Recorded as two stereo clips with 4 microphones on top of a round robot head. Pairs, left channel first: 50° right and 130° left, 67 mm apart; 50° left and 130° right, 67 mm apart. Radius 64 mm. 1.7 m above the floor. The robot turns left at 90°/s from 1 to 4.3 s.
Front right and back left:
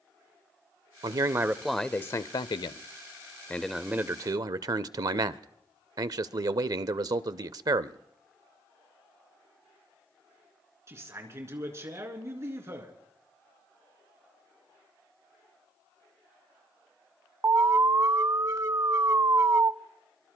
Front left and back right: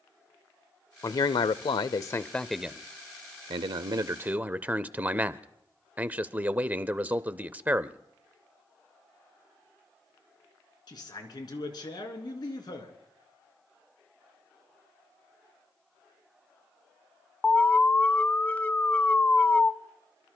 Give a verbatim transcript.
On hearing my reply, they sank back again, and in a minute or two I returned to my mat, anxiously awaiting the result of the experiment. She sank into a chair and you leave her.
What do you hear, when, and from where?
1.0 s a man speaking: 100° left, 0.5 m; by 8.0 s 165° left, 0.5 m
10.9 s a man speaking: 75° left, 3 m
17.4 s an alarm: 110° left, 0.6 m